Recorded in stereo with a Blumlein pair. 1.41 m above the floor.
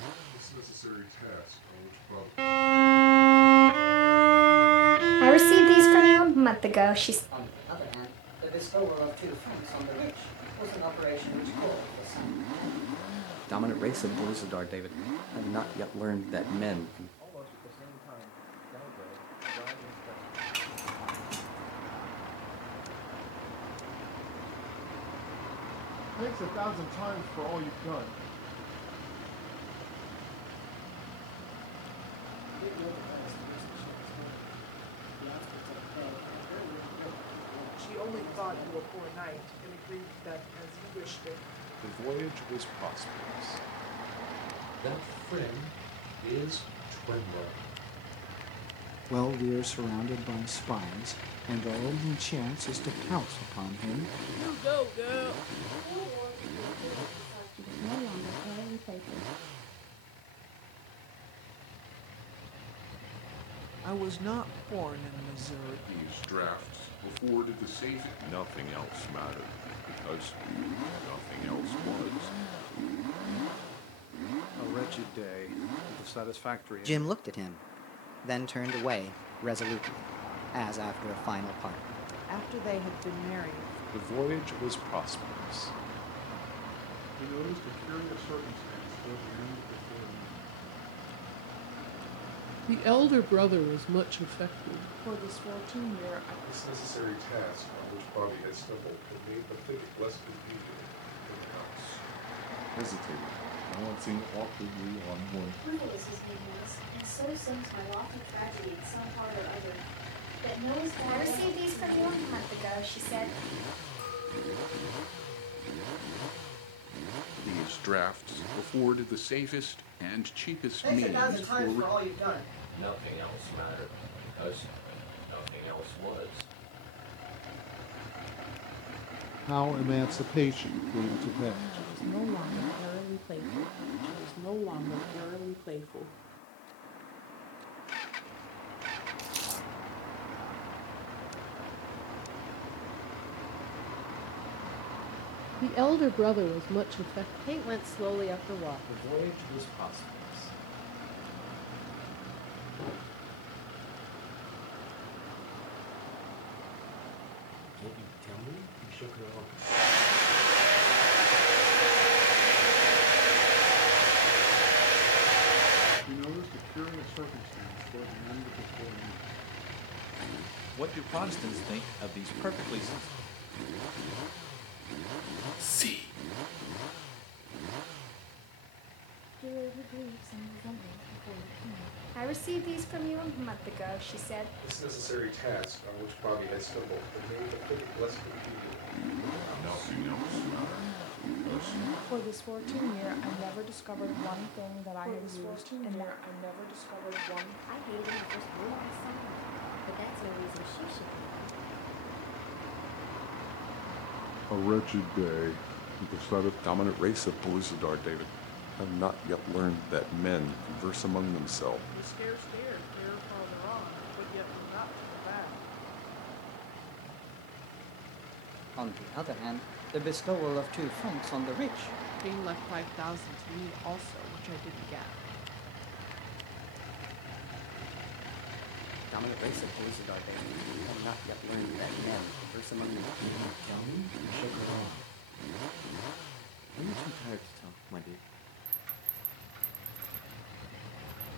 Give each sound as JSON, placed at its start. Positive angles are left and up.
{"t": 0.3, "sound": "a man speaking", "azimuth_deg": -70, "distance_m": 8.0}
{"t": 2.4, "sound": "a violin", "azimuth_deg": -40, "distance_m": 0.6}
{"t": 5.2, "sound": "a woman speaking", "azimuth_deg": -30, "distance_m": 2.5}
{"t": 7.3, "sound": "a man speaking", "azimuth_deg": -70, "distance_m": 7.0}
{"t": 13.5, "sound": "a man speaking", "azimuth_deg": -20, "distance_m": 1.5}
{"t": 17.2, "sound": "a man speaking", "azimuth_deg": 5, "distance_m": 4.0}
{"t": 20.5, "sound": "a rattle", "azimuth_deg": -20, "distance_m": 3.5}
{"t": 26.2, "sound": "a man speaking", "azimuth_deg": 0, "distance_m": 2.0}
{"t": 32.5, "sound": "a man speaking", "azimuth_deg": 65, "distance_m": 2.5}
{"t": 37.8, "sound": "a woman speaking", "azimuth_deg": 0, "distance_m": 4.0}
{"t": 41.8, "sound": "a man speaking", "azimuth_deg": -35, "distance_m": 1.9}
{"t": 44.8, "sound": "a man speaking", "azimuth_deg": -60, "distance_m": 4.0}
{"t": 49.1, "sound": "a man speaking", "azimuth_deg": 20, "distance_m": 1.1}
{"t": 54.4, "sound": "a child speaking", "azimuth_deg": 40, "distance_m": 0.7}
{"t": 55.7, "sound": "a woman speaking", "azimuth_deg": -65, "distance_m": 6.5}
{"t": 57.5, "sound": "a woman speaking", "azimuth_deg": -30, "distance_m": 2.0}
{"t": 63.8, "sound": "a woman speaking", "azimuth_deg": -30, "distance_m": 1.1}
{"t": 65.9, "sound": "a man speaking", "azimuth_deg": 65, "distance_m": 2.0}
{"t": 68.2, "sound": "a man speaking", "azimuth_deg": 40, "distance_m": 0.7}
{"t": 74.6, "sound": "a man speaking", "azimuth_deg": 40, "distance_m": 1.1}
{"t": 76.8, "sound": "a man speaking", "azimuth_deg": 5, "distance_m": 0.7}
{"t": 82.3, "sound": "a woman speaking", "azimuth_deg": 40, "distance_m": 1.8}
{"t": 83.9, "sound": "a man speaking", "azimuth_deg": 20, "distance_m": 1.3}
{"t": 87.2, "sound": "a man speaking", "azimuth_deg": -40, "distance_m": 2.5}
{"t": 92.7, "sound": "a woman speaking", "azimuth_deg": -55, "distance_m": 0.6}
{"t": 95.0, "sound": "a woman speaking", "azimuth_deg": -15, "distance_m": 3.0}
{"t": 96.5, "sound": "a man speaking", "azimuth_deg": -60, "distance_m": 5.5}
{"t": 102.8, "sound": "a man speaking", "azimuth_deg": -30, "distance_m": 1.8}
{"t": 105.6, "sound": "a woman speaking", "azimuth_deg": -70, "distance_m": 7.5}
{"t": 111.1, "sound": "a woman speaking", "azimuth_deg": -45, "distance_m": 5.5}
{"t": 114.0, "sound": "a clink", "azimuth_deg": 65, "distance_m": 2.0}
{"t": 117.5, "sound": "a man speaking", "azimuth_deg": 55, "distance_m": 0.9}
{"t": 120.8, "sound": "a man speaking", "azimuth_deg": -70, "distance_m": 7.0}
{"t": 122.7, "sound": "a man speaking", "azimuth_deg": -70, "distance_m": 8.0}
{"t": 129.5, "sound": "a man speaking", "azimuth_deg": 25, "distance_m": 0.7}
{"t": 131.7, "sound": "a woman speaking", "azimuth_deg": 45, "distance_m": 1.5}
{"t": 134.0, "sound": "a woman speaking", "azimuth_deg": 20, "distance_m": 3.5}
{"t": 139.2, "sound": "crumpling", "azimuth_deg": -40, "distance_m": 5.0}
{"t": 145.6, "sound": "a woman speaking", "azimuth_deg": -35, "distance_m": 0.6}
{"t": 147.5, "sound": "a woman speaking", "azimuth_deg": 0, "distance_m": 1.3}
{"t": 148.9, "sound": "a man speaking", "azimuth_deg": 60, "distance_m": 2.0}
{"t": 152.8, "sound": "a thud", "azimuth_deg": 35, "distance_m": 2.5}
{"t": 157.8, "sound": "a man speaking", "azimuth_deg": -10, "distance_m": 4.5}
{"t": 159.6, "sound": "a scream", "azimuth_deg": -70, "distance_m": 2.0}
{"t": 166.1, "sound": "a man speaking", "azimuth_deg": 30, "distance_m": 2.0}
{"t": 170.8, "sound": "a man speaking", "azimuth_deg": 25, "distance_m": 1.6}
{"t": 173.2, "sound": "tapping", "azimuth_deg": -65, "distance_m": 7.5}
{"t": 175.2, "sound": "whispering", "azimuth_deg": 40, "distance_m": 2.0}
{"t": 179.4, "sound": "a woman speaking", "azimuth_deg": 25, "distance_m": 2.5}
{"t": 182.2, "sound": "a woman speaking", "azimuth_deg": -20, "distance_m": 3.0}
{"t": 184.6, "sound": "a man speaking", "azimuth_deg": -60, "distance_m": 5.5}
{"t": 189.5, "sound": "a man speaking", "azimuth_deg": -50, "distance_m": 5.5}
{"t": 192.1, "sound": "a woman speaking", "azimuth_deg": 30, "distance_m": 1.8}
{"t": 195.1, "sound": "a woman speaking", "azimuth_deg": -40, "distance_m": 3.5}
{"t": 197.7, "sound": "a woman speaking", "azimuth_deg": 55, "distance_m": 1.2}
{"t": 204.5, "sound": "a man speaking", "azimuth_deg": 35, "distance_m": 0.6}
{"t": 206.6, "sound": "a man speaking", "azimuth_deg": 45, "distance_m": 0.8}
{"t": 211.9, "sound": "a woman speaking", "azimuth_deg": 65, "distance_m": 1.3}
{"t": 218.8, "sound": "a man speaking", "azimuth_deg": -15, "distance_m": 1.7}
{"t": 222.2, "sound": "a woman speaking", "azimuth_deg": -30, "distance_m": 1.1}
{"t": 229.1, "sound": "a man speaking", "azimuth_deg": 60, "distance_m": 1.1}
{"t": 233.2, "sound": "a man speaking", "azimuth_deg": -65, "distance_m": 3.0}
{"t": 236.8, "sound": "a man speaking", "azimuth_deg": 45, "distance_m": 1.3}
{"t": 238.7, "sound": "a rattle", "azimuth_deg": -30, "distance_m": 0.8}